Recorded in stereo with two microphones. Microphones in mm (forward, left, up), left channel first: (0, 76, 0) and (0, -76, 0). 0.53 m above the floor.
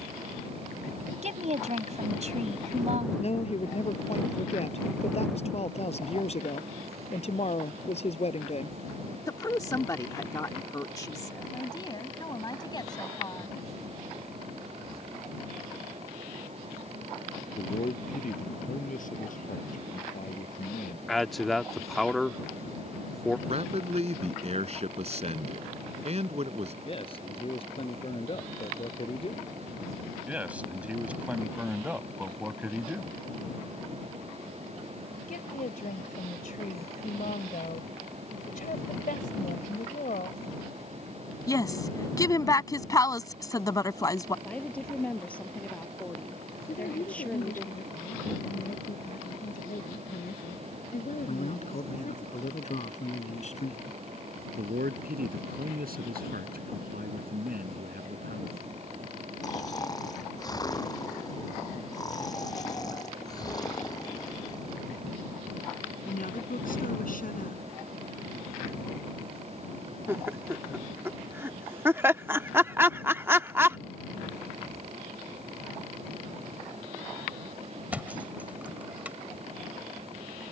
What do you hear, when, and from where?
1.2 s a woman speaking: 50° right (ahead or behind)
3.2 s a woman speaking: 45° left (ahead or behind)
9.3 s a woman speaking: 25° left (ahead or behind)
11.5 s a woman speaking: 30° left (ahead or behind)
17.6 s a man speaking: 60° left (ahead or behind)
21.1 s a man speaking: centre (ahead or behind)
23.5 s a man speaking: 45° right (ahead or behind)
26.9 s a man speaking: 40° left (ahead or behind)
30.3 s a man speaking: 10° right (ahead or behind)
35.3 s a woman speaking: 65° left (ahead or behind)
41.5 s a woman speaking: 25° left (ahead or behind)
44.5 s a woman speaking: 10° left (ahead or behind)
46.7 s a woman speaking: 60° left (ahead or behind)
51.3 s a man speaking: 50° left (ahead or behind)
54.6 s a man speaking: 80° right
59.4 s snoring: 25° left (ahead or behind)
66.1 s a woman speaking: 65° left (ahead or behind)
70.1 s laughter: 15° right (ahead or behind)
77.9 s a thud: 10° right (ahead or behind)